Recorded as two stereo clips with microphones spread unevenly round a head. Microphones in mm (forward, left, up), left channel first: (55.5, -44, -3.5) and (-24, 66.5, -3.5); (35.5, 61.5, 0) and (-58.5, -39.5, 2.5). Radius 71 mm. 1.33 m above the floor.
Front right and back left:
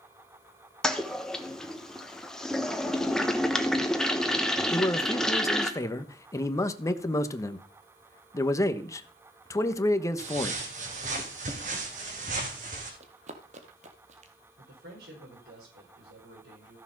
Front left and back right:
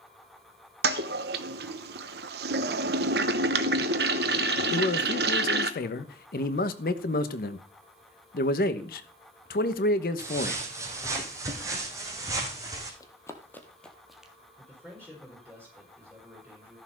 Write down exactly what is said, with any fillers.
There were a few points in his favor, and he must make the most of them. There was age, twenty-three against forty. The friendship of a despot is ever a danger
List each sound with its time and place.
0.8 s a toilet flushing: 140° right, 1.0 m
4.7 s a man speaking: 15° left, 1.1 m
10.2 s footsteps: 160° left, 3 m
13.0 s running footsteps: 105° left, 2 m; by 14.3 s 145° left, 2 m
14.6 s a man speaking: 130° left, 5 m